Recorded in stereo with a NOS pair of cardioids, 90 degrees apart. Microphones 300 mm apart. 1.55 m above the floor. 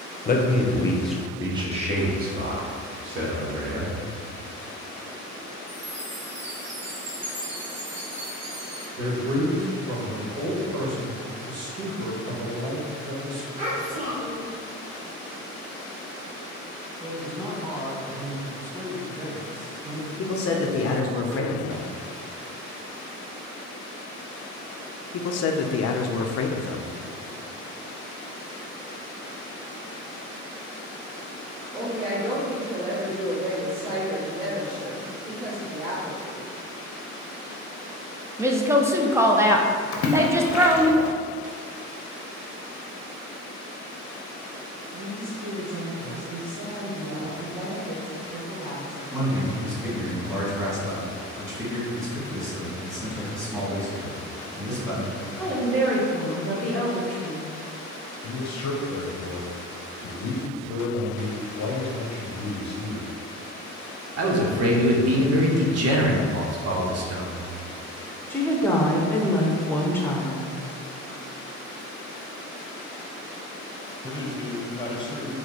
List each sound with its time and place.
0.2 s a man speaking: 30° left, 0.8 m; by 3.9 s 50° right, 1.8 m
5.7 s a chime: 40° right, 1.4 m
9.0 s a man speaking: 55° right, 1.4 m
13.6 s a child speaking: 15° right, 1.6 m
17.0 s a man speaking: 10° right, 1.8 m
20.2 s a man speaking: 50° left, 0.7 m
25.1 s a man speaking: 55° left, 0.6 m
31.7 s a woman speaking: 30° right, 1.8 m
38.4 s a woman speaking: 10° right, 0.6 m
39.9 s a splash: 65° left, 0.8 m
44.9 s a woman speaking: 70° right, 1.1 m
49.1 s a man speaking: 10° right, 2.0 m
55.4 s a woman speaking: 50° right, 1.9 m
58.2 s a man speaking: 65° left, 0.8 m
64.2 s a man speaking: 55° right, 1.0 m
68.3 s a woman speaking: 5° left, 0.9 m
74.0 s a man speaking: 15° left, 1.0 m